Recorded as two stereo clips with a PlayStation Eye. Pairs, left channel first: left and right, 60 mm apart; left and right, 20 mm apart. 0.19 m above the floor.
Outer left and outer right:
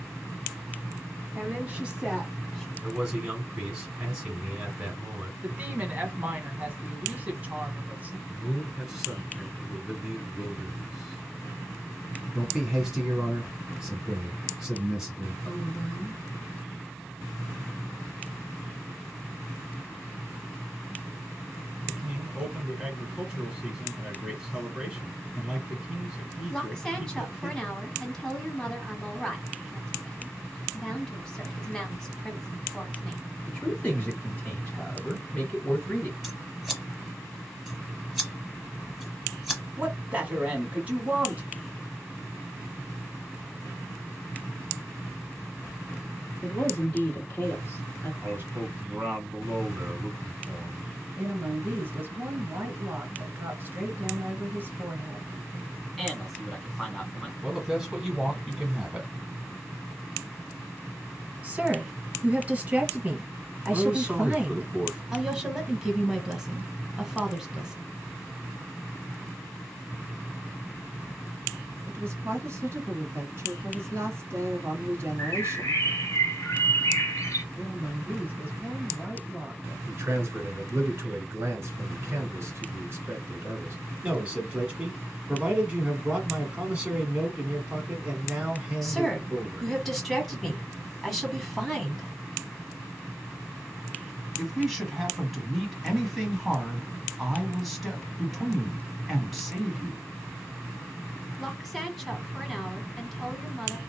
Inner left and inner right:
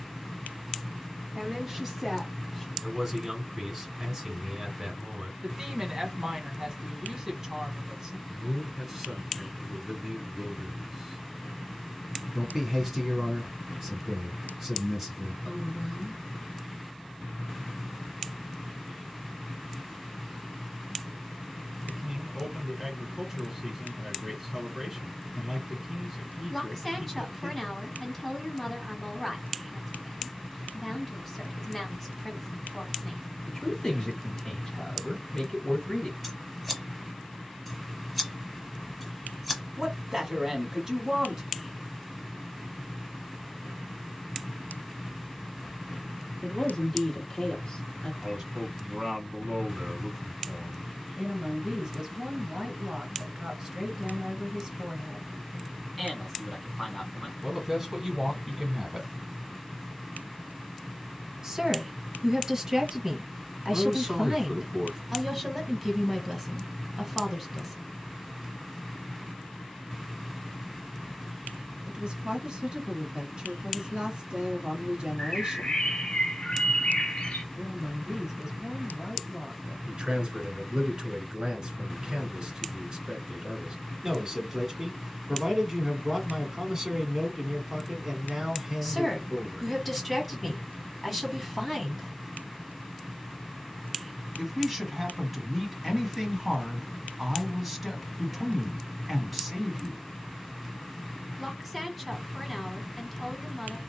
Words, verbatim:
And then she sat. There was a young priest passing me at that moment. The theme in F minor has the elusive charm of a... Moon had sunk into the Libyan wilderness. Don't be hasty, Your Honor, said Billy, submissively. Oh, well. The king opened the agricultural season in a great celebration, and like the kings of Egypt... Lock Sancho up for an hour and tell your mother I'm all right, Captain Benny. Bound to assert his mountain supremacy before me. The true things it contains, however, make it worth reading. What better end could you want? It was indeed a chaos. I was poking around below there looking for him. In among these was one white lock that dropped straight down over his forehead. And I'll see what I can find out from it. Well, if that's what you want, you can have it. Sir, you have distracted me. I shall be fine. Alyosha, let me give you my blessing. A father's blessing. It was quite a suitable adventure for his last day of unregeneration. In among these was one white lock. He transferred an obligatory glance from the canvas to the expectant artist. No, said Fletchby, provided you have brought my promissory note in your pocket and now hand Sir, it over. Sir, you have distracted me. I shall be fined. If we should happen to meet anything hard, I will step between and save you. Lock Sancho up for an hour and tell your mother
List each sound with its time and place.
1.4 s a woman speaking: 30° right (ahead or behind), 1.5 m; by 2.7 s centre (ahead or behind), 1.5 m
2.8 s a man speaking: 15° right (ahead or behind), 2 m
5.4 s a woman speaking: 25° right (ahead or behind), 1.0 m
8.3 s a man speaking: 10° right (ahead or behind), 1.6 m
12.3 s a man speaking: 15° right (ahead or behind), 2 m
15.4 s a woman speaking: 10° left (ahead or behind), 1.5 m
21.9 s a man speaking: 5° right (ahead or behind), 1.1 m
26.5 s a woman speaking: 10° left (ahead or behind), 1.3 m
33.5 s a man speaking: 20° left (ahead or behind), 1.7 m
36.2 s scissors: centre (ahead or behind), 1.3 m
39.8 s a man speaking: 25° right (ahead or behind), 1.2 m
46.4 s a woman speaking: 25° left (ahead or behind), 1.5 m
48.2 s a man speaking: 40° right (ahead or behind), 1.7 m
51.1 s a woman speaking: 35° right (ahead or behind), 1.3 m
56.0 s a man speaking: 5° left (ahead or behind), 1.8 m
57.4 s a woman speaking: 10° right (ahead or behind), 2.0 m
61.4 s a woman speaking: 20° right (ahead or behind), 1.3 m
63.7 s a man speaking: 20° right (ahead or behind), 1.3 m
65.1 s a woman speaking: 10° right (ahead or behind), 1.2 m
71.9 s a woman speaking: 40° right (ahead or behind), 1.6 m
75.2 s a bird: 50° left (ahead or behind), 0.9 m
77.5 s a woman speaking: 25° right (ahead or behind), 1.6 m
79.9 s a man speaking: 45° right (ahead or behind), 1.6 m
84.0 s a man speaking: 20° right (ahead or behind), 1.5 m
88.8 s a woman speaking: centre (ahead or behind), 1.5 m
94.4 s a woman speaking: centre (ahead or behind), 1.1 m
101.4 s a woman speaking: centre (ahead or behind), 1.1 m